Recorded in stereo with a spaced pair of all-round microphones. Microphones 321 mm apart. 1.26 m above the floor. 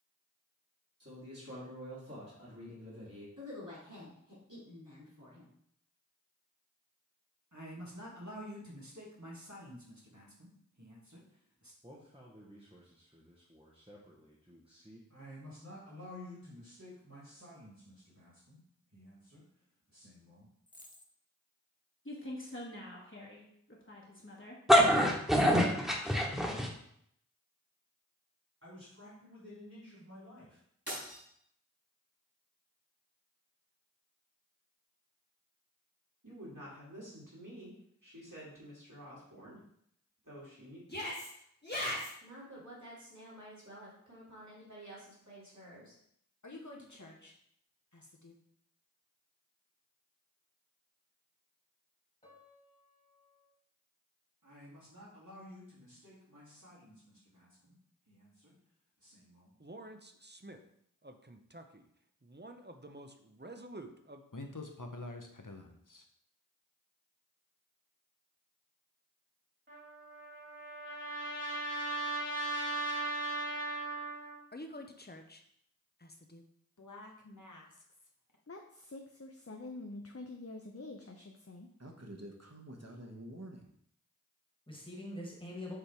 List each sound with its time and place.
1.0 s a man speaking: 50° right (ahead or behind), 2.5 m
3.4 s a woman speaking: 80° right, 3.5 m
7.5 s a man speaking: 65° right (ahead or behind), 1.6 m
11.8 s a man speaking: 20° right (ahead or behind), 0.9 m
15.1 s a man speaking: 55° right (ahead or behind), 1.7 m
20.7 s a dropped coin: 25° left (ahead or behind), 0.6 m
22.1 s a woman speaking: 40° left (ahead or behind), 1.2 m
24.7 s a dog barking: centre (ahead or behind), 0.8 m
28.6 s a man speaking: 50° right (ahead or behind), 4 m
30.9 s breaking glass: 50° right (ahead or behind), 4 m
36.2 s a woman speaking: 85° right, 2.5 m
40.9 s a shout: 35° left (ahead or behind), 1.5 m
42.2 s a woman speaking: 65° right (ahead or behind), 2.5 m
46.4 s a woman speaking: 65° left (ahead or behind), 1.2 m
52.2 s a piano: 20° left (ahead or behind), 2 m
54.4 s a man speaking: 75° right (ahead or behind), 3 m
59.6 s a man speaking: 35° right (ahead or behind), 0.6 m
64.3 s a man speaking: 85° left, 0.8 m
69.7 s a trumpet: 40° right (ahead or behind), 2.5 m
74.5 s a woman speaking: 30° left (ahead or behind), 0.5 m
76.8 s a woman speaking: 75° left (ahead or behind), 1.2 m
78.5 s a woman speaking: 50° left (ahead or behind), 0.5 m
81.8 s a man speaking: 55° right (ahead or behind), 1.0 m
84.7 s a man speaking: 15° left (ahead or behind), 1.6 m